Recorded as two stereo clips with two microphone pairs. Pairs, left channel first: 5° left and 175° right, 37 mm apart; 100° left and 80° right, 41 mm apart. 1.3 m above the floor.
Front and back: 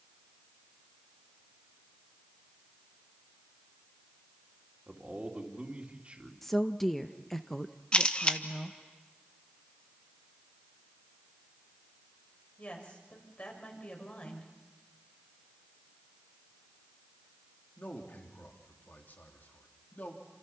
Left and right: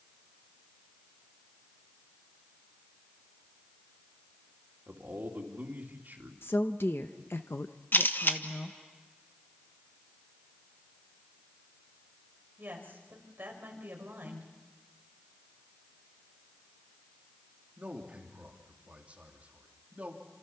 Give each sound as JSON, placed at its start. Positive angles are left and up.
{"t": 4.9, "sound": "a man speaking", "azimuth_deg": -120, "distance_m": 2.5}
{"t": 6.4, "sound": "a woman speaking", "azimuth_deg": 85, "distance_m": 0.8}
{"t": 7.9, "sound": "a camera shutter", "azimuth_deg": 65, "distance_m": 1.3}
{"t": 12.6, "sound": "a woman speaking", "azimuth_deg": -45, "distance_m": 5.5}
{"t": 17.8, "sound": "a man speaking", "azimuth_deg": -30, "distance_m": 3.0}